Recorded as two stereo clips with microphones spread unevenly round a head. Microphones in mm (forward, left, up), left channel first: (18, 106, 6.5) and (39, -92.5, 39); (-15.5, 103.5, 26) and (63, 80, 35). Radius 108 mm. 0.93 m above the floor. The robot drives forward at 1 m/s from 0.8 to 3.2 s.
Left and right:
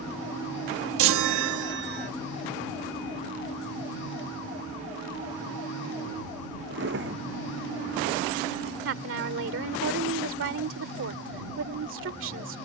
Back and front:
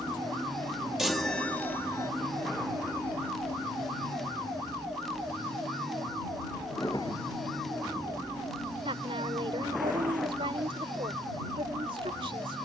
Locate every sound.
1.0 s a chime: 105° right; by 2.1 s 130° right
6.7 s a drawer: 125° right
8.8 s a woman speaking: 60° right